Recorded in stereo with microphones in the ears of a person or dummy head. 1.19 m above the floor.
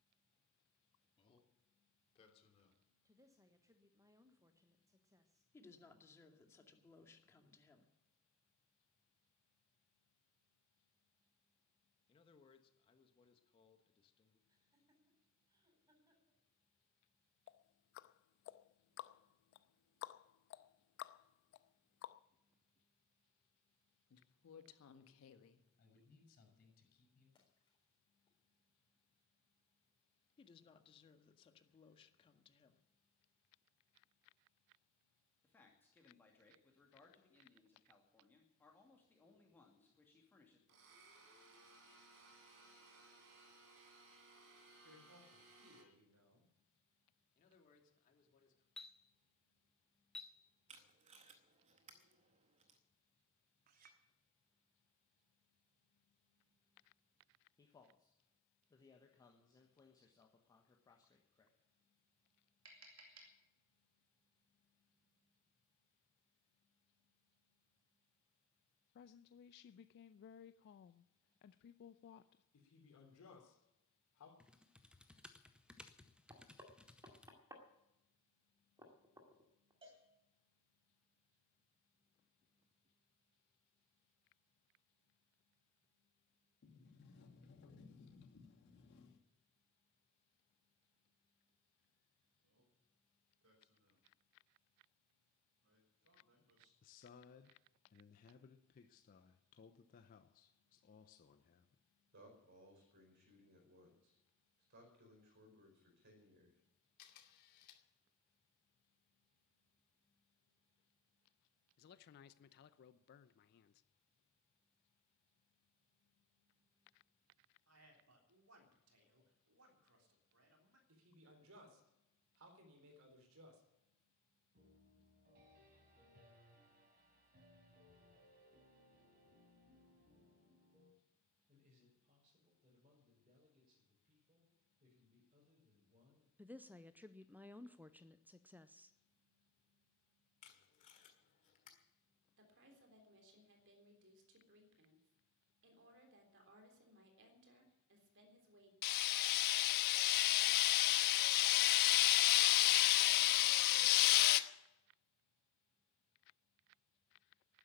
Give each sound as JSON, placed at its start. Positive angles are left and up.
{"t": 1.2, "sound": "a man speaking", "side_deg": 25, "distance_m": 2.5}
{"t": 3.0, "sound": "a woman speaking", "side_deg": -20, "distance_m": 1.3}
{"t": 5.5, "sound": "a woman speaking", "side_deg": 15, "distance_m": 2.0}
{"t": 12.1, "sound": "a man speaking", "side_deg": 25, "distance_m": 1.4}
{"t": 14.5, "sound": "laughter", "side_deg": -20, "distance_m": 8.5}
{"t": 17.5, "sound": "ticking", "side_deg": 50, "distance_m": 0.6}
{"t": 24.1, "sound": "a woman speaking", "side_deg": 80, "distance_m": 1.7}
{"t": 25.8, "sound": "a man speaking", "side_deg": 45, "distance_m": 8.0}
{"t": 27.4, "sound": "a splash", "side_deg": 20, "distance_m": 4.0}
{"t": 30.4, "sound": "a woman speaking", "side_deg": 25, "distance_m": 1.7}
{"t": 35.4, "sound": "a man speaking", "side_deg": 5, "distance_m": 2.5}
{"t": 40.7, "sound": "a blender", "side_deg": -65, "distance_m": 3.0}
{"t": 44.8, "sound": "a man speaking", "side_deg": -90, "distance_m": 3.5}
{"t": 47.4, "sound": "a man speaking", "side_deg": 40, "distance_m": 3.0}
{"t": 48.8, "sound": "a clink", "side_deg": 0, "distance_m": 0.5}
{"t": 50.7, "sound": "tape being pulled", "side_deg": -35, "distance_m": 0.9}
{"t": 53.7, "sound": "a clink", "side_deg": -50, "distance_m": 1.3}
{"t": 57.6, "sound": "a man speaking", "side_deg": 15, "distance_m": 1.3}
{"t": 62.6, "sound": "tapping", "side_deg": -75, "distance_m": 2.5}
{"t": 69.0, "sound": "a woman speaking", "side_deg": 55, "distance_m": 0.6}
{"t": 72.5, "sound": "a man speaking", "side_deg": 70, "distance_m": 3.0}
{"t": 74.4, "sound": "typing on a keyboard", "side_deg": -5, "distance_m": 0.8}
{"t": 76.3, "sound": "knocking", "side_deg": -20, "distance_m": 1.9}
{"t": 79.8, "sound": "a cowbell", "side_deg": -30, "distance_m": 3.0}
{"t": 86.6, "sound": "a sliding door", "side_deg": 60, "distance_m": 2.5}
{"t": 92.4, "sound": "a man speaking", "side_deg": -80, "distance_m": 5.0}
{"t": 96.8, "sound": "a man speaking", "side_deg": 45, "distance_m": 1.0}
{"t": 102.1, "sound": "a man speaking", "side_deg": -60, "distance_m": 4.5}
{"t": 107.0, "sound": "a camera shutter", "side_deg": 50, "distance_m": 2.5}
{"t": 111.8, "sound": "a man speaking", "side_deg": 55, "distance_m": 0.8}
{"t": 117.7, "sound": "a man speaking", "side_deg": -85, "distance_m": 3.5}
{"t": 120.9, "sound": "a man speaking", "side_deg": -80, "distance_m": 4.0}
{"t": 124.5, "sound": "a piano", "side_deg": -55, "distance_m": 3.0}
{"t": 131.5, "sound": "a man speaking", "side_deg": -35, "distance_m": 5.5}
{"t": 136.4, "sound": "a woman speaking", "side_deg": -10, "distance_m": 0.6}
{"t": 140.4, "sound": "tape being pulled", "side_deg": 35, "distance_m": 1.6}
{"t": 142.4, "sound": "a woman speaking", "side_deg": -70, "distance_m": 3.5}
{"t": 148.8, "sound": "hammering", "side_deg": 55, "distance_m": 1.0}